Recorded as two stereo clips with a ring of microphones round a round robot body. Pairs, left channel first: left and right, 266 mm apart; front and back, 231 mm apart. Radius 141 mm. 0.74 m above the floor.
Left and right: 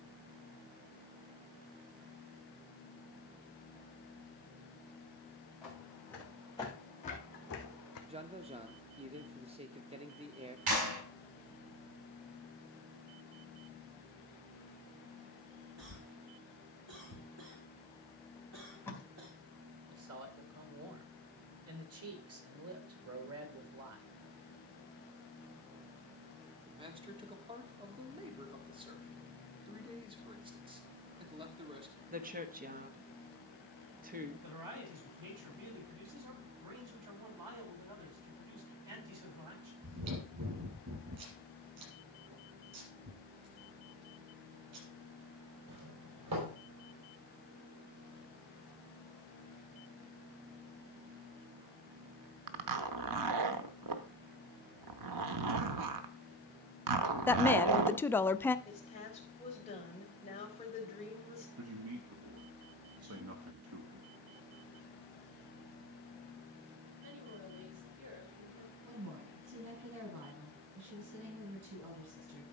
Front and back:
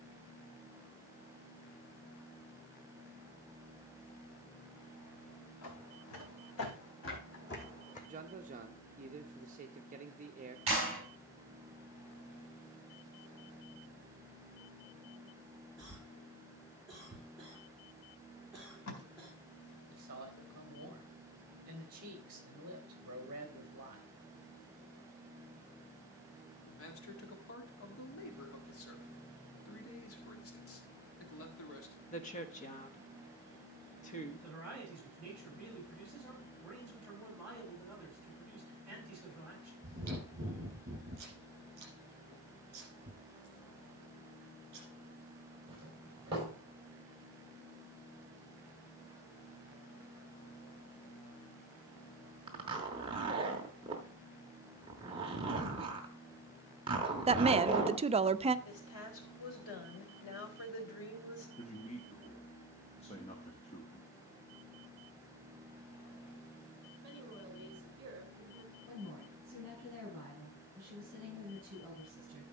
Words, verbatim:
Jungle jump, either for the sake of getting the air. I saw it become warm, and the cheeks and lips grow red with light. The master took a part of the labor of the servant. Three days, for instance, and left the rest. The churchyard. Two. The varieties which nature really produces are brains which are more liable than others to produce antisocial actions. That man with the two dollar pen. His task was done. Now for the dreamless. Did you meet the boy? To say nothing to him. Many royal ladies here appear to have. Good morning. Soon after their arrival, she was sitting with her two elder sisters.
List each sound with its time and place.
5.6 s footsteps: straight ahead, 3.5 m; by 8.0 s 55° left, 2.0 m
8.1 s a man speaking: 145° right, 0.7 m
10.7 s a clap: 110° right, 5.5 m
15.8 s a cough: 90° right, 2.5 m
18.6 s tape being pulled: 10° left, 2.5 m
19.9 s a man speaking: 125° right, 2 m
26.6 s a man speaking: 20° right, 1.8 m
32.1 s a woman speaking: 45° right, 1.2 m
34.4 s a man speaking: 95° right, 5.5 m
39.8 s chewing: 125° right, 6.5 m
45.7 s a doorbell: 110° right, 4.5 m
52.5 s a zipper: 110° right, 0.8 m
57.3 s a woman speaking: 165° left, 0.5 m
58.6 s a woman speaking: 25° left, 4 m
61.6 s a man speaking: 65° right, 0.9 m
67.0 s a woman speaking: 130° right, 2.5 m
68.8 s a woman speaking: 120° right, 7.5 m